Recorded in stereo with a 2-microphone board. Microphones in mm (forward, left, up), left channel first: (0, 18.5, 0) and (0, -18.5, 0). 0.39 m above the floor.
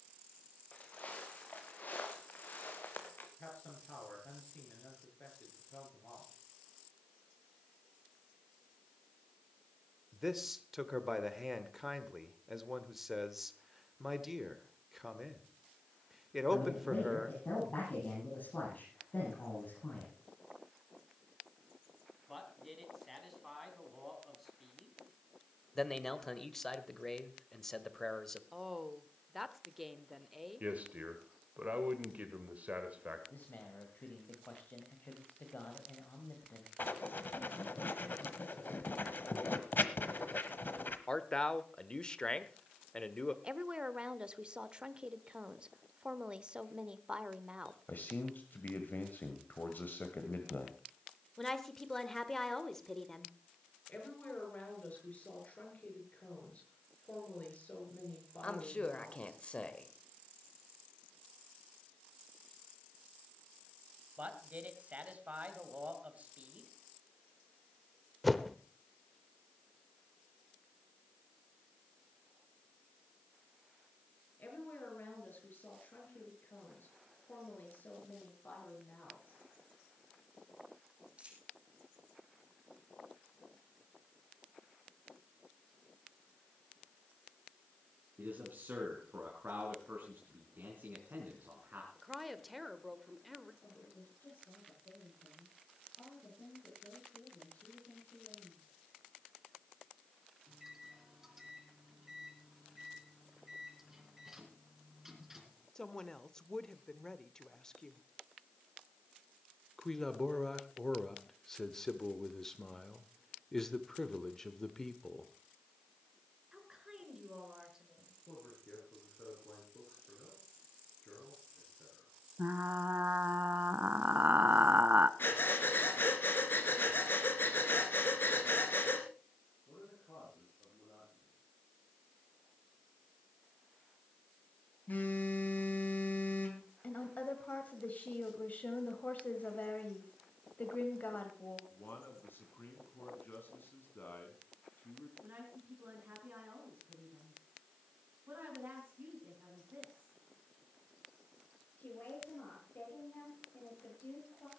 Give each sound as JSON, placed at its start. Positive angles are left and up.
{"t": 0.7, "sound": "footsteps", "side_deg": 45, "distance_m": 4.0}
{"t": 3.4, "sound": "a man speaking", "side_deg": 50, "distance_m": 7.0}
{"t": 10.1, "sound": "a man speaking", "side_deg": -10, "distance_m": 1.2}
{"t": 16.5, "sound": "a man speaking", "side_deg": 50, "distance_m": 9.5}
{"t": 22.3, "sound": "a man speaking", "side_deg": 0, "distance_m": 4.0}
{"t": 25.8, "sound": "a man speaking", "side_deg": 10, "distance_m": 1.3}
{"t": 28.5, "sound": "a woman speaking", "side_deg": -5, "distance_m": 0.8}
{"t": 30.6, "sound": "a man speaking", "side_deg": -45, "distance_m": 1.4}
{"t": 33.3, "sound": "a man speaking", "side_deg": 60, "distance_m": 1.9}
{"t": 36.8, "sound": "writing", "side_deg": 65, "distance_m": 1.1}
{"t": 41.1, "sound": "a man speaking", "side_deg": 25, "distance_m": 0.9}
{"t": 43.4, "sound": "a woman speaking", "side_deg": -30, "distance_m": 0.9}
{"t": 47.9, "sound": "a man speaking", "side_deg": 60, "distance_m": 1.5}
{"t": 51.4, "sound": "a woman speaking", "side_deg": 10, "distance_m": 1.4}
{"t": 53.9, "sound": "a woman speaking", "side_deg": 40, "distance_m": 7.5}
{"t": 58.4, "sound": "a woman speaking", "side_deg": 35, "distance_m": 1.3}
{"t": 64.2, "sound": "a man speaking", "side_deg": -40, "distance_m": 2.0}
{"t": 68.2, "sound": "a whoosh", "side_deg": 0, "distance_m": 0.9}
{"t": 74.4, "sound": "a woman speaking", "side_deg": 70, "distance_m": 6.5}
{"t": 81.2, "sound": "a dropped coin", "side_deg": -35, "distance_m": 4.5}
{"t": 88.2, "sound": "a man speaking", "side_deg": -60, "distance_m": 3.5}
{"t": 92.0, "sound": "a woman speaking", "side_deg": 0, "distance_m": 1.0}
{"t": 93.6, "sound": "a woman speaking", "side_deg": 85, "distance_m": 9.0}
{"t": 100.5, "sound": "a microwave", "side_deg": -10, "distance_m": 3.0}
{"t": 105.8, "sound": "a woman speaking", "side_deg": 20, "distance_m": 0.8}
{"t": 109.8, "sound": "a man speaking", "side_deg": 10, "distance_m": 1.0}
{"t": 116.5, "sound": "a woman speaking", "side_deg": -15, "distance_m": 5.0}
{"t": 118.3, "sound": "a man speaking", "side_deg": 40, "distance_m": 6.0}
{"t": 122.4, "sound": "frying", "side_deg": -70, "distance_m": 0.6}
{"t": 125.2, "sound": "breathing", "side_deg": 75, "distance_m": 1.9}
{"t": 129.7, "sound": "a man speaking", "side_deg": 65, "distance_m": 7.5}
{"t": 134.9, "sound": "a phone buzzing", "side_deg": 55, "distance_m": 1.9}
{"t": 136.8, "sound": "a woman speaking", "side_deg": 50, "distance_m": 1.6}
{"t": 141.7, "sound": "a man speaking", "side_deg": 70, "distance_m": 3.5}
{"t": 145.2, "sound": "a woman speaking", "side_deg": -75, "distance_m": 5.0}
{"t": 151.8, "sound": "a woman speaking", "side_deg": 80, "distance_m": 9.0}